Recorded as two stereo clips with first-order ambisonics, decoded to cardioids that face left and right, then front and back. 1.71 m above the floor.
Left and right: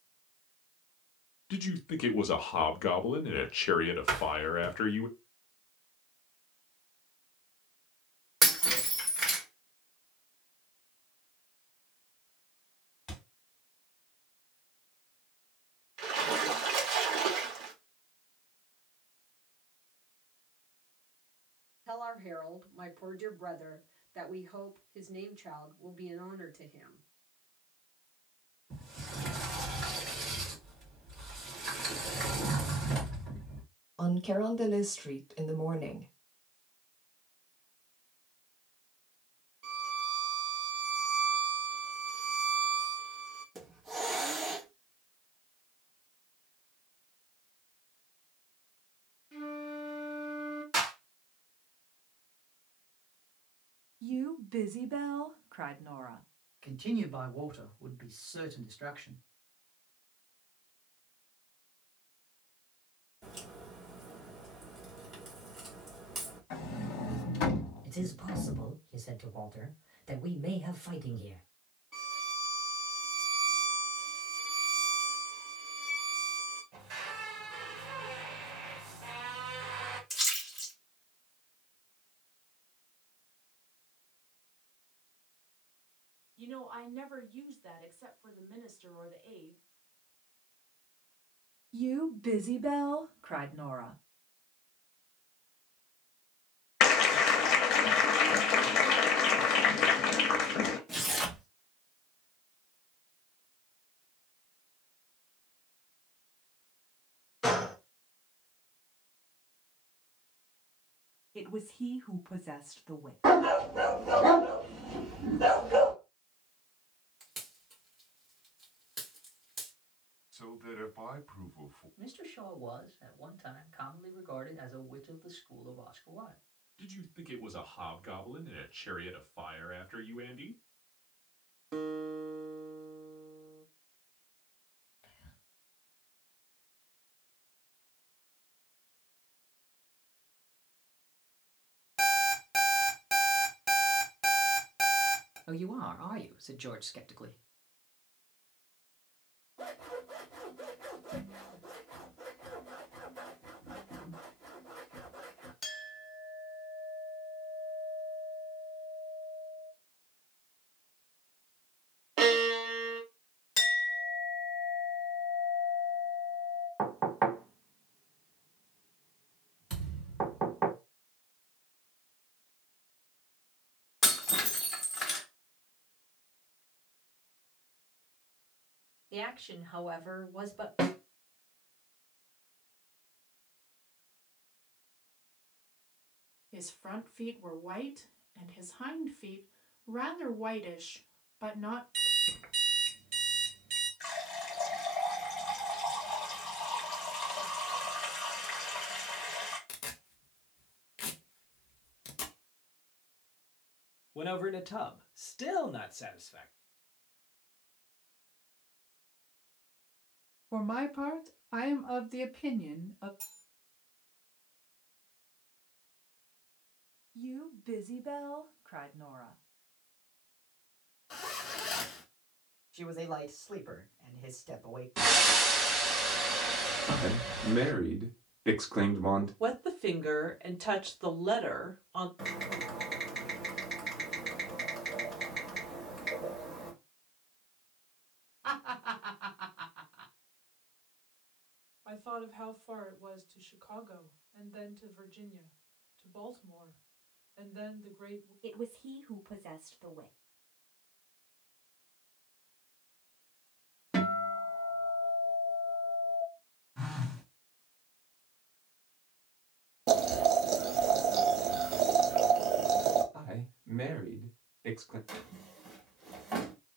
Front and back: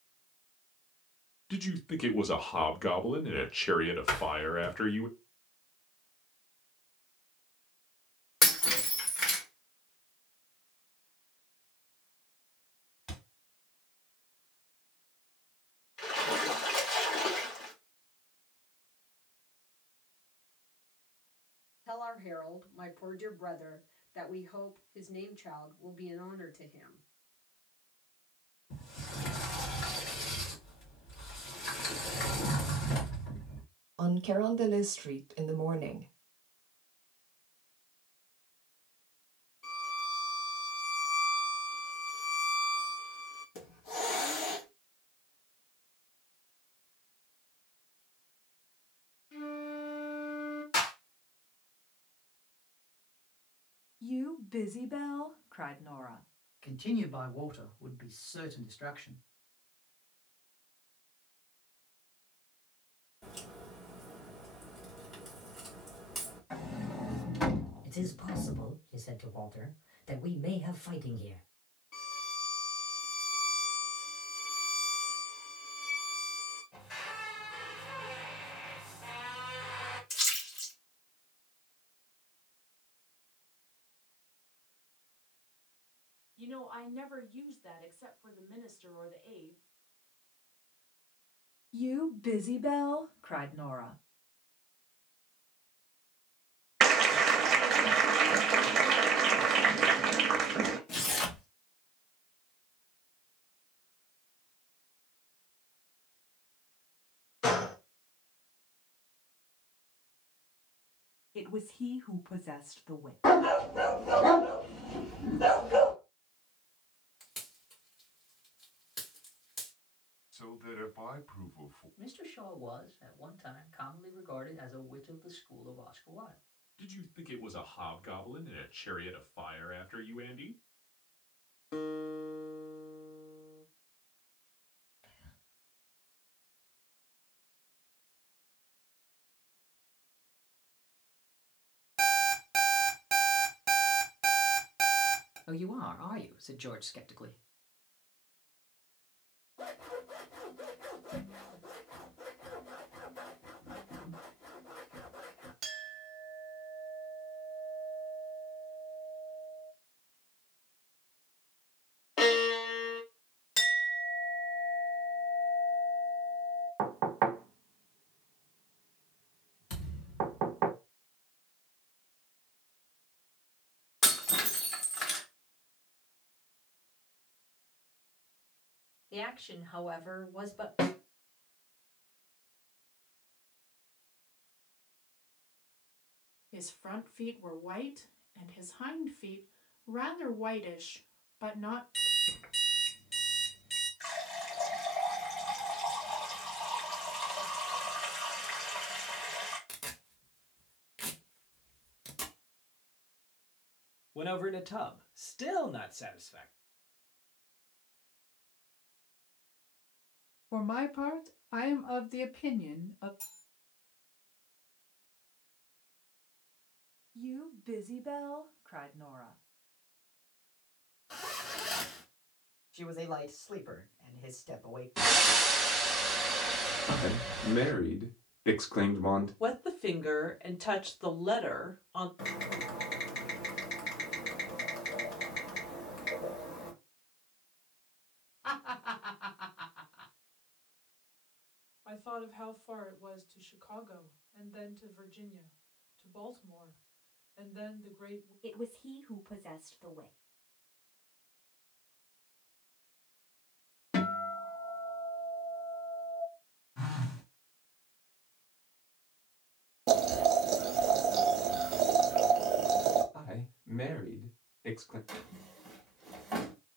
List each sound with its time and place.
1.5 s a man speaking: 70° left, 0.6 m
4.1 s a door slam: 30° right, 1.8 m
8.4 s breaking glass: 25° right, 1.9 m
13.1 s a thud: 65° left, 1.7 m
16.0 s a splash: 55° right, 1.0 m
21.9 s a woman speaking: 40° right, 1.8 m
28.7 s a sliding door: 25° right, 1.7 m
34.0 s a woman speaking: 175° left, 0.6 m
39.6 s a violin: 60° right, 1.2 m
43.5 s a hiss: 15° right, 0.7 m
49.3 s a flute: straight ahead, 1.1 m
50.7 s a clap: 25° right, 1.5 m
54.0 s a woman speaking: 70° right, 0.5 m
56.6 s a man speaking: 25° right, 1.9 m
63.2 s a crack: 60° right, 1.3 m
66.5 s a sliding door: 75° left, 0.9 m
67.8 s a man speaking: 20° right, 2 m
71.9 s a violin: 20° right, 1.5 m
76.7 s a squeak: 60° right, 1.1 m
80.1 s a splash: 5° left, 1.4 m
86.4 s a woman speaking: 45° right, 2.0 m
91.7 s a woman speaking: 35° right, 1.2 m
96.8 s a clap: 120° left, 0.5 m
100.9 s tearing paper: 5° left, 0.7 m
107.4 s a gunshot: 25° left, 0.6 m
111.3 s a woman speaking: 10° right, 0.6 m
113.2 s a dog barking: 25° right, 2.5 m
117.2 s a pop: 30° right, 1.5 m
120.3 s a man speaking: 25° right, 2 m
122.0 s a man speaking: 50° right, 2 m
126.8 s a man speaking: 10° right, 1.5 m
131.7 s a guitar: 25° right, 0.7 m
135.0 s whispering: 70° left, 0.9 m
142.0 s an alarm clock: 160° right, 1.3 m
145.5 s a woman speaking: 40° right, 0.6 m
149.6 s scissors: 25° right, 1.4 m
155.6 s a clink: 145° left, 0.8 m
162.2 s a violin: 50° right, 0.8 m
163.6 s a clink: 45° left, 1.3 m
166.8 s knocking: 165° right, 0.8 m
169.7 s a thud: 5° right, 2.0 m
174.0 s breaking glass: 30° left, 1.2 m
179.1 s a woman speaking: 60° right, 1.9 m
180.8 s a snare drum: 15° right, 1.6 m
186.5 s a woman speaking: straight ahead, 1.1 m
191.9 s an alarm clock: 75° right, 1.1 m
194.0 s a running tap: 45° left, 1.2 m
199.7 s tearing paper: 80° left, 0.6 m
204.2 s a man speaking: 50° left, 0.6 m
210.5 s a woman speaking: straight ahead, 0.8 m
213.2 s cutlery clinking: 20° right, 1.4 m
217.2 s a woman speaking: 105° right, 0.8 m
221.1 s a zipper: 55° left, 0.6 m
222.7 s a man speaking: 30° right, 2 m
225.0 s breathing: 90° right, 1.3 m
226.9 s a man speaking: 15° right, 1.1 m
229.4 s a woman speaking: 45° right, 1.2 m
232.2 s typing on a keyboard: 5° right, 1.5 m
238.4 s laughter: 60° right, 1.9 m
241.8 s a woman speaking: 55° right, 1.8 m
248.4 s a woman speaking: 80° right, 0.8 m
253.9 s a guitar: 5° left, 1.1 m
256.8 s a phone buzzing: 10° right, 0.7 m
259.9 s boiling: 135° right, 0.6 m
263.1 s a man speaking: 65° right, 2 m
265.1 s a drawer: 105° right, 1.0 m